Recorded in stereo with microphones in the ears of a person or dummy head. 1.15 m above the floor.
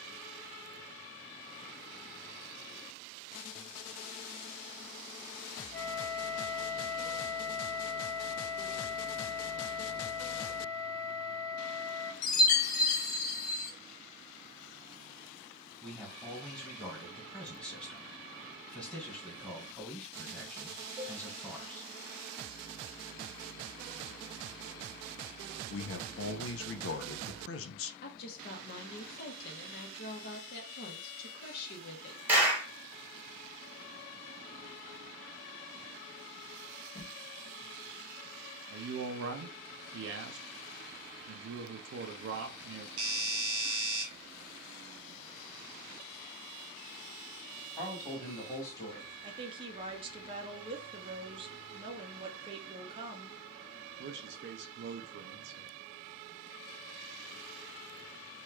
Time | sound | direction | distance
5.7 | a flute | 10° left (ahead or behind) | 1.2 m
12.2 | a chime | 60° left (ahead or behind) | 1.3 m
15.8 | a man speaking | 5° left (ahead or behind) | 1.7 m
21.0 | a cowbell | 20° right (ahead or behind) | 1.1 m
25.7 | a man speaking | 65° left (ahead or behind) | 0.5 m
28.0 | a woman speaking | 55° left (ahead or behind) | 0.9 m
32.3 | a clap | 10° right (ahead or behind) | 1.1 m
37.0 | a whoosh | 35° left (ahead or behind) | 1.4 m
38.7 | a man speaking | 65° right (ahead or behind) | 0.5 m
43.0 | a doorbell | 30° right (ahead or behind) | 1.2 m
47.8 | a man speaking | 20° left (ahead or behind) | 1.6 m
49.2 | a woman speaking | 30° right (ahead or behind) | 0.6 m
54.0 | a man speaking | 60° right (ahead or behind) | 0.5 m